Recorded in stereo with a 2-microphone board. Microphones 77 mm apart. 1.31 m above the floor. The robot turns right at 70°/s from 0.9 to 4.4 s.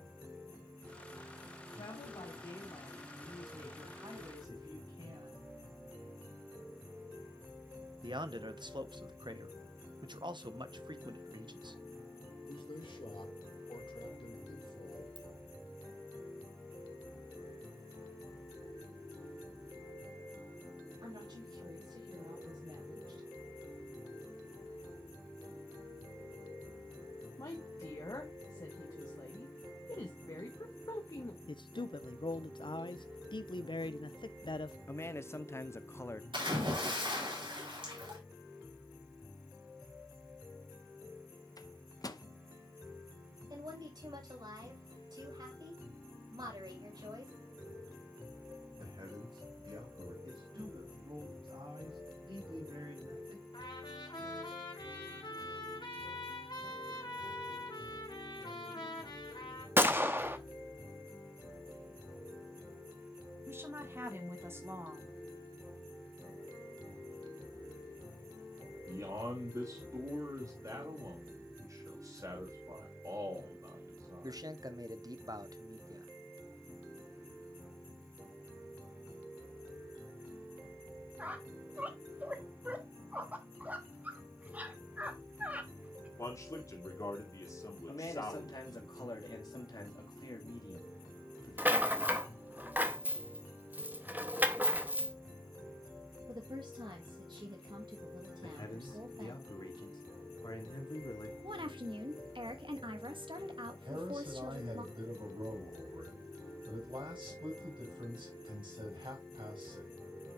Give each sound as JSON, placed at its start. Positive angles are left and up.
{"t": 1.7, "sound": "a woman speaking", "azimuth_deg": 75, "distance_m": 4.0}
{"t": 8.0, "sound": "a man speaking", "side_deg": -70, "distance_m": 0.9}
{"t": 12.5, "sound": "a man speaking", "side_deg": 80, "distance_m": 2.0}
{"t": 15.2, "sound": "a ringtone", "side_deg": -70, "distance_m": 1.5}
{"t": 21.0, "sound": "a woman speaking", "side_deg": -70, "distance_m": 5.0}
{"t": 27.4, "sound": "a woman speaking", "side_deg": 45, "distance_m": 1.2}
{"t": 31.5, "sound": "a man speaking", "side_deg": 70, "distance_m": 0.8}
{"t": 34.9, "sound": "a man speaking", "side_deg": 30, "distance_m": 0.7}
{"t": 36.3, "sound": "a splash", "side_deg": -85, "distance_m": 4.5}
{"t": 41.6, "sound": "a microwave", "side_deg": 50, "distance_m": 0.6}
{"t": 43.5, "sound": "a woman speaking", "side_deg": -65, "distance_m": 5.5}
{"t": 48.8, "sound": "a man speaking", "side_deg": -70, "distance_m": 4.5}
{"t": 50.2, "sound": "a man speaking", "side_deg": -80, "distance_m": 4.5}
{"t": 53.5, "sound": "a trumpet", "side_deg": 70, "distance_m": 3.0}
{"t": 59.8, "sound": "a gunshot", "side_deg": -30, "distance_m": 0.9}
{"t": 63.5, "sound": "a woman speaking", "side_deg": -30, "distance_m": 1.7}
{"t": 68.9, "sound": "a man speaking", "side_deg": -40, "distance_m": 2.5}
{"t": 74.2, "sound": "a man speaking", "side_deg": -50, "distance_m": 0.9}
{"t": 81.2, "sound": "a squeak", "side_deg": -20, "distance_m": 1.2}
{"t": 86.2, "sound": "a man speaking", "side_deg": 40, "distance_m": 2.5}
{"t": 87.9, "sound": "a man speaking", "side_deg": 50, "distance_m": 2.5}
{"t": 91.6, "sound": "a rattle", "side_deg": -25, "distance_m": 0.8}
{"t": 96.3, "sound": "a woman speaking", "side_deg": -65, "distance_m": 1.3}
{"t": 98.4, "sound": "a man speaking", "side_deg": 65, "distance_m": 2.5}
{"t": 101.4, "sound": "a woman speaking", "side_deg": -85, "distance_m": 1.5}
{"t": 103.8, "sound": "a man speaking", "side_deg": -85, "distance_m": 6.0}